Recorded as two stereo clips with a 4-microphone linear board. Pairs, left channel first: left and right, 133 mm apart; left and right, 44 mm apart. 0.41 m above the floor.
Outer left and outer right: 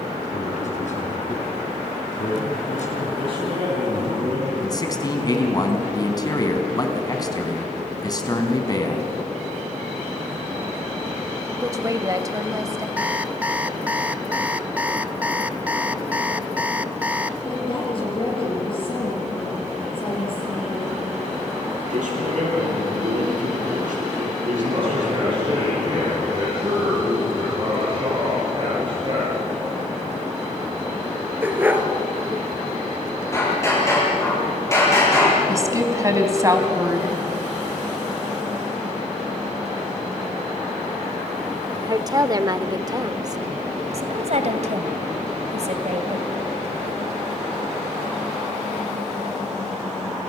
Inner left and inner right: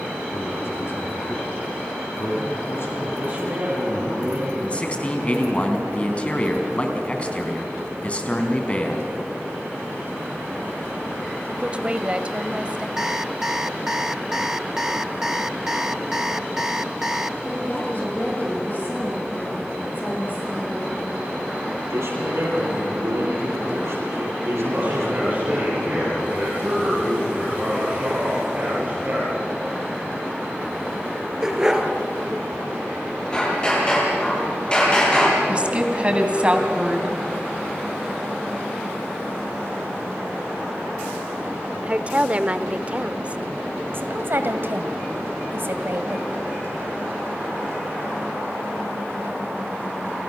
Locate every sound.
0.3 s a man speaking: 65° left (ahead or behind), 5 m
3.2 s a man speaking: 45° right (ahead or behind), 4 m
4.6 s a man speaking: 30° left (ahead or behind), 3.5 m
11.6 s a woman speaking: 25° right (ahead or behind), 1.9 m
13.0 s an alarm clock: 10° right (ahead or behind), 0.6 m
17.4 s a woman speaking: 45° left (ahead or behind), 7.5 m
21.9 s a man speaking: 75° right (ahead or behind), 10 m
24.5 s a man speaking: 40° right (ahead or behind), 9 m
31.4 s a dog barking: 15° right (ahead or behind), 2.5 m
33.3 s hammering: 20° left (ahead or behind), 8 m
35.5 s a woman speaking: 25° right (ahead or behind), 3 m
41.8 s a woman speaking: 30° right (ahead or behind), 0.9 m
43.9 s a woman speaking: 55° right (ahead or behind), 2 m